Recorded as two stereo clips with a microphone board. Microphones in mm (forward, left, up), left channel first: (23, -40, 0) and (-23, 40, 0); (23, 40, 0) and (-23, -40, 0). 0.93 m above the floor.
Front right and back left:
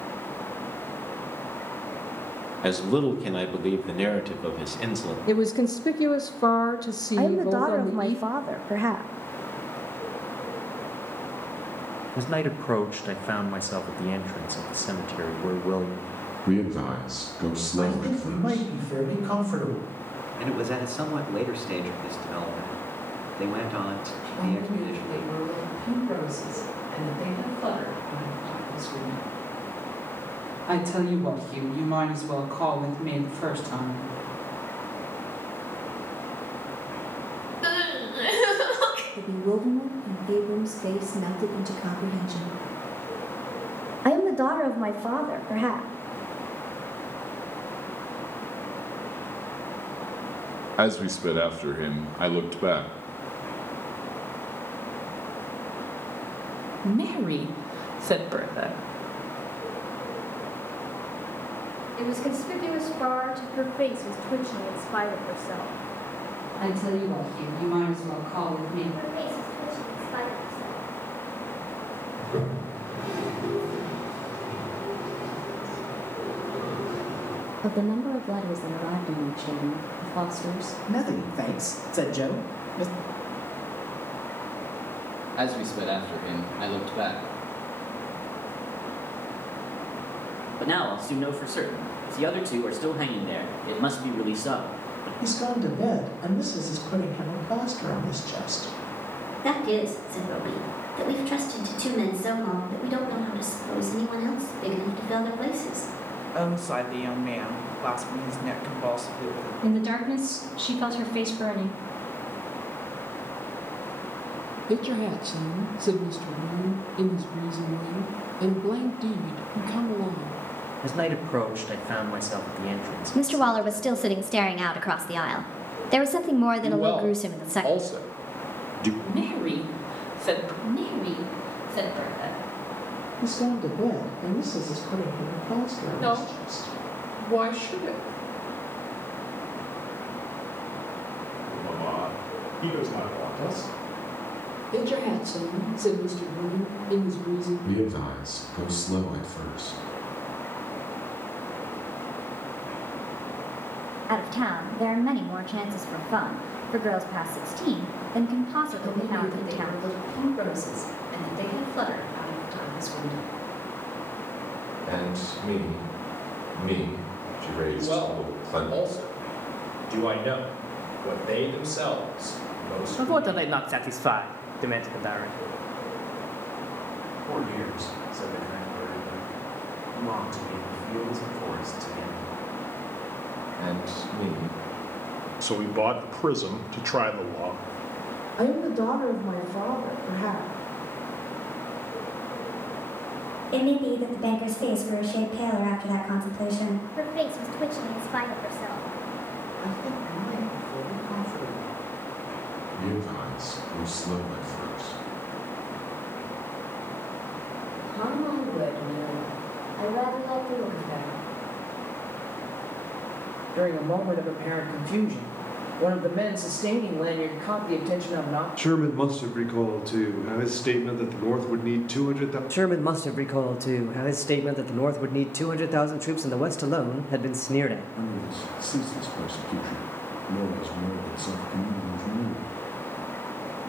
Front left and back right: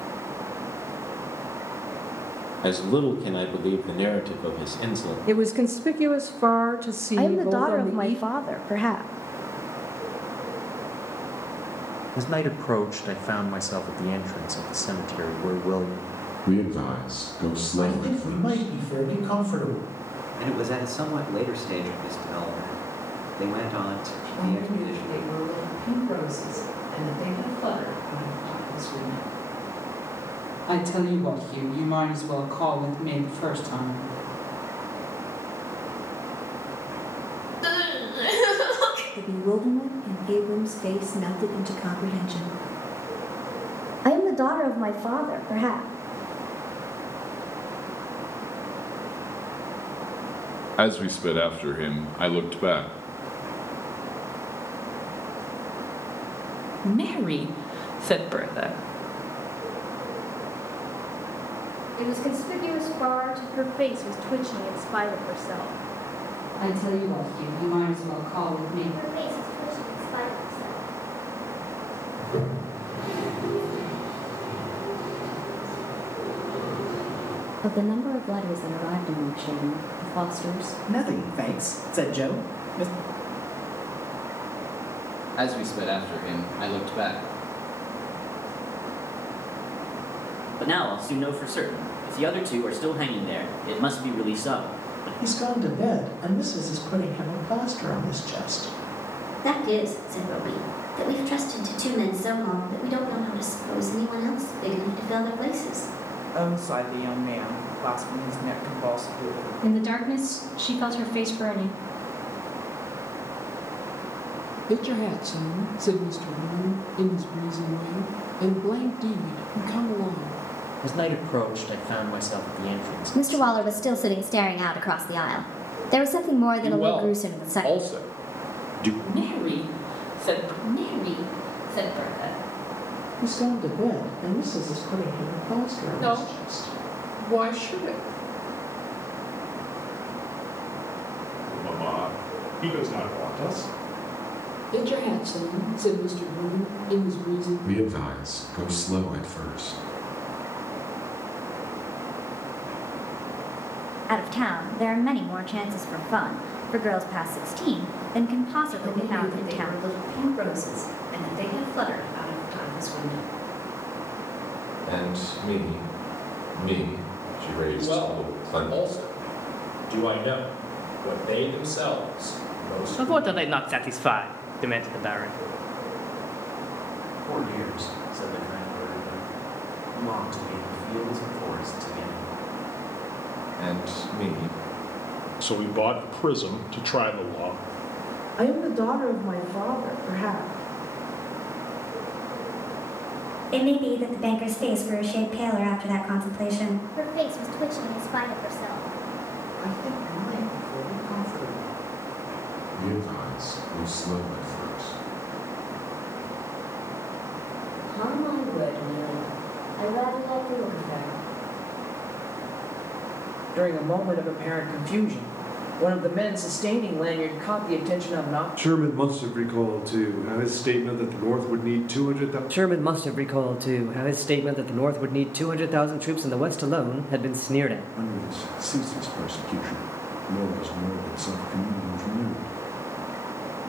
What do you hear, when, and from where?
2.6 s a man speaking: 25° left, 0.9 m
5.3 s a woman speaking: 70° right, 0.6 m
7.2 s a woman speaking: 130° left, 0.6 m
12.2 s a man speaking: 5° left, 0.7 m
16.5 s a man speaking: 35° left, 0.9 m
17.8 s a man speaking: 60° left, 4 m
20.4 s a man speaking: 175° right, 1.6 m
24.2 s a woman speaking: 35° left, 4.5 m
30.7 s a woman speaking: 55° left, 2.5 m
37.6 s crying: 10° left, 1.7 m
39.1 s a woman speaking: 130° left, 1.0 m
44.0 s a woman speaking: 175° right, 1.2 m
50.8 s a man speaking: 115° left, 0.6 m
56.8 s a woman speaking: 140° left, 0.9 m
62.0 s a woman speaking: 25° left, 4 m
63.6 s a woman speaking: 50° right, 0.8 m
66.6 s a woman speaking: 40° left, 4 m
68.9 s a woman speaking: 60° left, 4.5 m
72.2 s a toilet flushing: 75° left, 2.5 m
77.6 s a woman speaking: 170° left, 0.7 m
80.9 s a man speaking: 10° right, 1.4 m
85.4 s a man speaking: 120° left, 1.4 m
90.6 s a man speaking: 5° right, 1.5 m
95.2 s a woman speaking: 5° right, 2.5 m
99.4 s a woman speaking: 10° left, 3.5 m
106.3 s a woman speaking: 150° right, 1.1 m
109.6 s a woman speaking: 110° left, 2 m
114.7 s a woman speaking: 105° left, 1.1 m
120.8 s a man speaking: 55° left, 1.1 m
123.2 s a woman speaking: 20° left, 0.8 m
126.6 s a man speaking: 170° left, 0.8 m
129.0 s a woman speaking: 35° left, 3.5 m
130.6 s a woman speaking: 100° left, 2.5 m
133.2 s a woman speaking: 5° right, 1.4 m
136.0 s a woman speaking: 5° left, 2 m
141.5 s a man speaking: 35° right, 3.5 m
144.7 s a woman speaking: 65° left, 3 m
147.7 s a man speaking: 35° right, 2.5 m
154.1 s a woman speaking: 145° left, 1.0 m
158.7 s a woman speaking: straight ahead, 4 m
164.9 s a man speaking: 65° left, 3.5 m
167.7 s a man speaking: 80° left, 5 m
173.0 s a man speaking: 160° left, 0.6 m
177.3 s a man speaking: 70° left, 3.5 m
183.6 s a man speaking: 140° left, 1.1 m
185.4 s a man speaking: 65° left, 0.8 m
188.4 s a woman speaking: 15° right, 3.5 m
193.5 s a woman speaking: 30° right, 3 m
197.0 s a woman speaking: 15° left, 1.3 m
199.6 s a man speaking: 5° left, 3.5 m
202.8 s a man speaking: 30° left, 5.5 m
207.7 s a woman speaking: 75° left, 3.5 m
213.6 s a woman speaking: 145° left, 1.0 m
218.6 s a man speaking: 115° right, 0.9 m
222.5 s a man speaking: 70° right, 0.6 m
228.0 s a man speaking: 35° right, 1.0 m